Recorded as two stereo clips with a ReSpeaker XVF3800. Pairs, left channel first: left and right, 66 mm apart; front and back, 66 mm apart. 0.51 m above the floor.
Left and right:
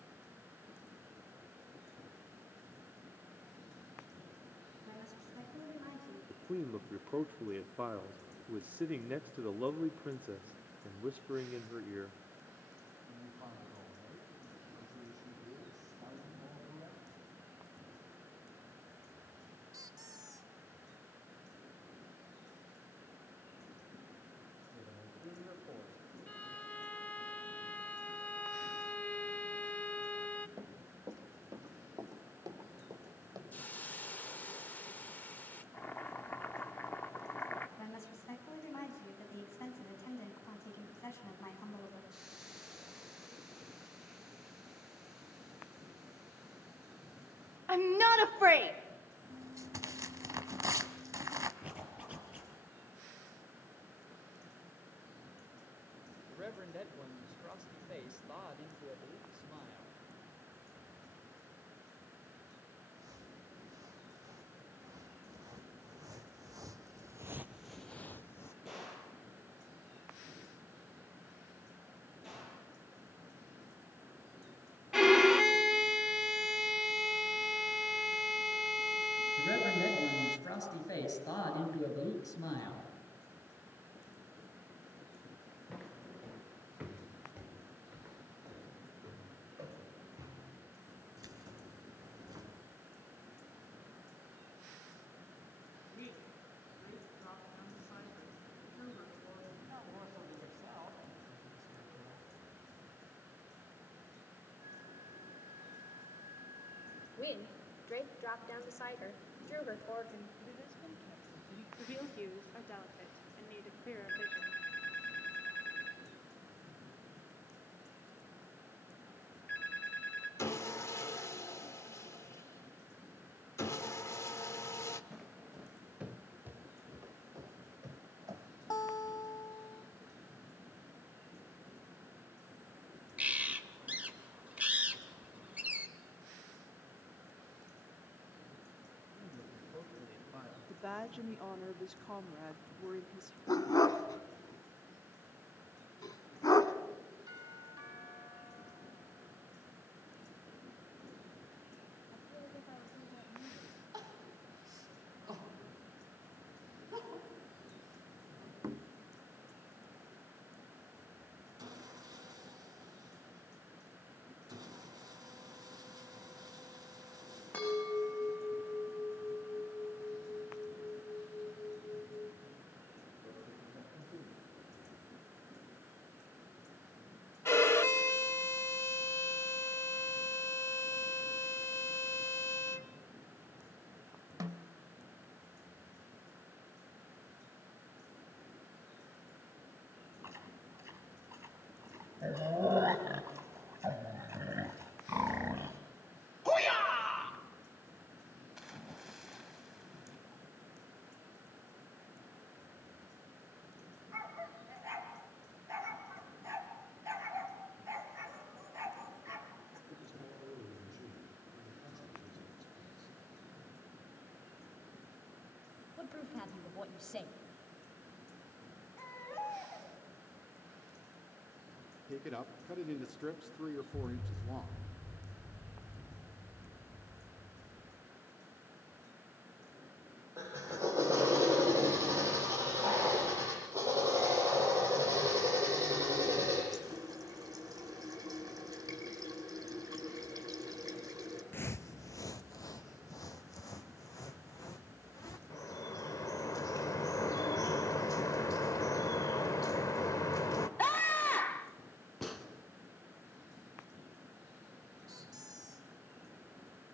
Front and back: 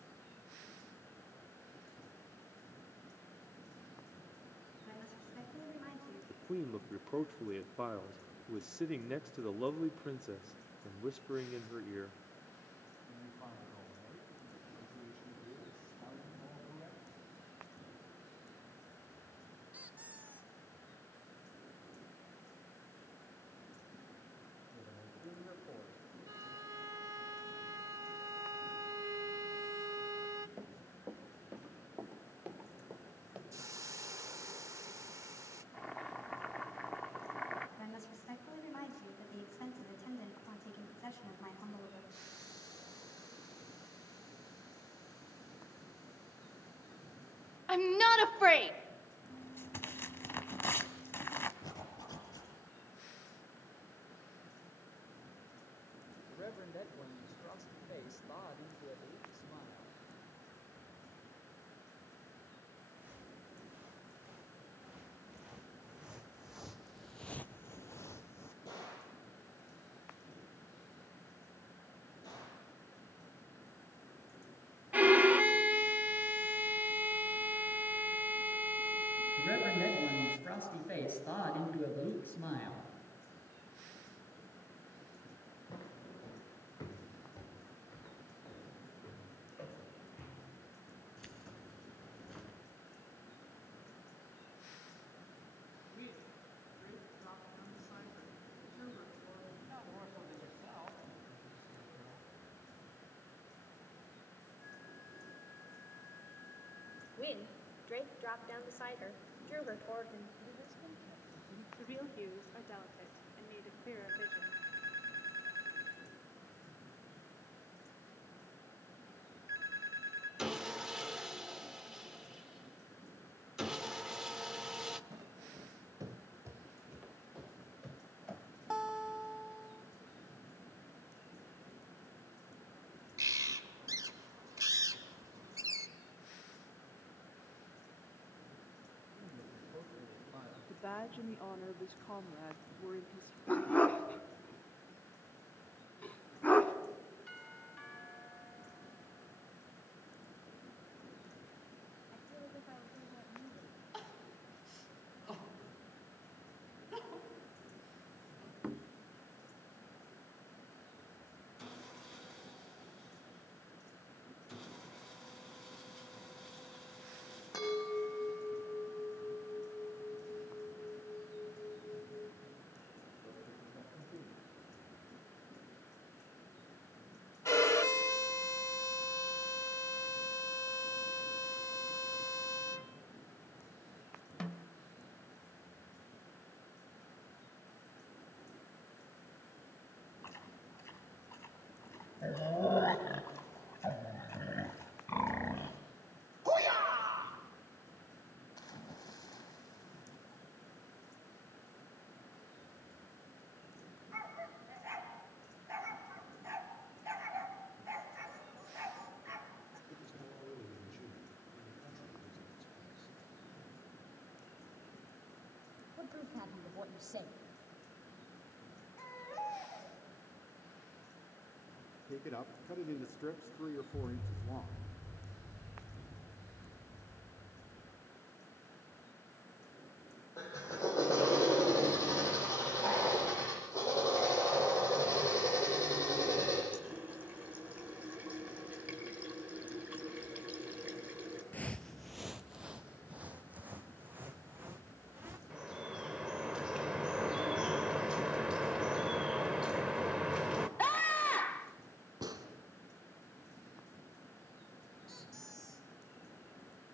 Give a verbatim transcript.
The queen looked reproachfully at Files, who was sitting next to the lovely princess and whispering in her ear. You found it all right? The negotiation here is starting all correct? With an open report. I must respectfully remind you that the expensive attendant upon taking possession of my humble abode. I'm not afraid! The Reverend Edwin's frosty face thawed into a bleak smile. Reverend Edwin's frosty face thawed into a bleak smile. Sweet, great drop from the cider. Sugar for not more so than yourself. Win. Drake dropped down the cider, threw her fortune. It is interesting. The real hues are delicate and need a clearer vision. The badge and the honor of his comrade were in his hand. What proof have you of what you say? Take it up, cut it into strips three or four inches long.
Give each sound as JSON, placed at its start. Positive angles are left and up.
{"t": 4.8, "sound": "a woman speaking", "azimuth_deg": -65, "distance_m": 7.5}
{"t": 6.3, "sound": "a man speaking", "azimuth_deg": -115, "distance_m": 0.7}
{"t": 13.1, "sound": "a man speaking", "azimuth_deg": -80, "distance_m": 4.0}
{"t": 19.7, "sound": "a squeak", "azimuth_deg": -110, "distance_m": 0.9}
{"t": 24.7, "sound": "a man speaking", "azimuth_deg": -55, "distance_m": 3.5}
{"t": 26.3, "sound": "a violin", "azimuth_deg": 155, "distance_m": 0.5}
{"t": 30.6, "sound": "running footsteps", "azimuth_deg": -120, "distance_m": 4.0}
{"t": 33.5, "sound": "a hiss", "azimuth_deg": 150, "distance_m": 0.6}
{"t": 35.7, "sound": "boiling", "azimuth_deg": 75, "distance_m": 1.3}
{"t": 37.8, "sound": "a woman speaking", "azimuth_deg": 40, "distance_m": 5.0}
{"t": 42.1, "sound": "a hiss", "azimuth_deg": -10, "distance_m": 4.5}
{"t": 47.7, "sound": "a shout", "azimuth_deg": -70, "distance_m": 1.2}
{"t": 49.3, "sound": "tearing paper", "azimuth_deg": -55, "distance_m": 1.2}
{"t": 51.6, "sound": "a zipper", "azimuth_deg": -20, "distance_m": 5.0}
{"t": 56.3, "sound": "a man speaking", "azimuth_deg": -20, "distance_m": 1.6}
{"t": 63.0, "sound": "footsteps", "azimuth_deg": -110, "distance_m": 4.5}
{"t": 68.7, "sound": "a gunshot", "azimuth_deg": -10, "distance_m": 10.0}
{"t": 74.9, "sound": "a violin", "azimuth_deg": -165, "distance_m": 1.0}
{"t": 79.4, "sound": "a man speaking", "azimuth_deg": 60, "distance_m": 8.0}
{"t": 85.7, "sound": "footsteps", "azimuth_deg": 5, "distance_m": 3.0}
{"t": 91.2, "sound": "keys jangling", "azimuth_deg": -80, "distance_m": 4.0}
{"t": 95.9, "sound": "a woman speaking", "azimuth_deg": 40, "distance_m": 6.0}
{"t": 99.6, "sound": "a man speaking", "azimuth_deg": -120, "distance_m": 4.5}
{"t": 104.6, "sound": "a flute", "azimuth_deg": -70, "distance_m": 5.0}
{"t": 107.2, "sound": "a woman speaking", "azimuth_deg": 50, "distance_m": 1.9}
{"t": 110.4, "sound": "a woman speaking", "azimuth_deg": 160, "distance_m": 2.5}
{"t": 111.8, "sound": "a woman speaking", "azimuth_deg": 35, "distance_m": 1.6}
{"t": 114.1, "sound": "a phone ringing", "azimuth_deg": 150, "distance_m": 3.0}
{"t": 120.4, "sound": "sawing", "azimuth_deg": 105, "distance_m": 1.5}
{"t": 125.1, "sound": "footsteps", "azimuth_deg": 180, "distance_m": 1.4}
{"t": 128.7, "sound": "a guitar", "azimuth_deg": 105, "distance_m": 1.8}
{"t": 133.2, "sound": "a bird", "azimuth_deg": -155, "distance_m": 1.5}
{"t": 139.0, "sound": "a man speaking", "azimuth_deg": -155, "distance_m": 3.0}
{"t": 140.7, "sound": "a woman speaking", "azimuth_deg": -20, "distance_m": 0.9}
{"t": 143.5, "sound": "a dog barking", "azimuth_deg": 65, "distance_m": 1.4}
{"t": 147.3, "sound": "a doorbell", "azimuth_deg": -70, "distance_m": 9.5}
{"t": 152.1, "sound": "a woman speaking", "azimuth_deg": 75, "distance_m": 3.0}
{"t": 153.9, "sound": "crying", "azimuth_deg": -90, "distance_m": 5.0}
{"t": 158.6, "sound": "knocking", "azimuth_deg": -110, "distance_m": 0.8}
{"t": 161.6, "sound": "sawing", "azimuth_deg": -80, "distance_m": 5.0}
{"t": 167.5, "sound": "a bell", "azimuth_deg": 25, "distance_m": 9.5}
{"t": 173.2, "sound": "a man speaking", "azimuth_deg": -45, "distance_m": 6.5}
{"t": 177.4, "sound": "a violin", "azimuth_deg": 40, "distance_m": 0.9}
{"t": 184.4, "sound": "a snare drum", "azimuth_deg": -75, "distance_m": 1.9}
{"t": 190.2, "sound": "chewing", "azimuth_deg": -45, "distance_m": 2.5}
{"t": 196.4, "sound": "a shout", "azimuth_deg": 175, "distance_m": 3.5}
{"t": 198.6, "sound": "a splash", "azimuth_deg": -5, "distance_m": 1.6}
{"t": 204.1, "sound": "a dog barking", "azimuth_deg": -130, "distance_m": 3.5}
{"t": 209.9, "sound": "a man speaking", "azimuth_deg": -75, "distance_m": 9.5}
{"t": 216.0, "sound": "a woman speaking", "azimuth_deg": 170, "distance_m": 3.0}
{"t": 219.0, "sound": "a baby crying", "azimuth_deg": 35, "distance_m": 4.0}
{"t": 222.1, "sound": "a man speaking", "azimuth_deg": -10, "distance_m": 1.1}
{"t": 223.9, "sound": "an explosion", "azimuth_deg": -10, "distance_m": 3.0}
{"t": 230.4, "sound": "a drill", "azimuth_deg": -40, "distance_m": 9.0}
{"t": 236.7, "sound": "a running tap", "azimuth_deg": -110, "distance_m": 5.0}
{"t": 241.5, "sound": "footsteps", "azimuth_deg": 50, "distance_m": 0.6}
{"t": 245.5, "sound": "dripping", "azimuth_deg": 105, "distance_m": 1.5}
{"t": 250.8, "sound": "a scream", "azimuth_deg": 45, "distance_m": 0.9}
{"t": 252.2, "sound": "a gunshot", "azimuth_deg": 175, "distance_m": 3.0}
{"t": 255.1, "sound": "a squeak", "azimuth_deg": -85, "distance_m": 3.0}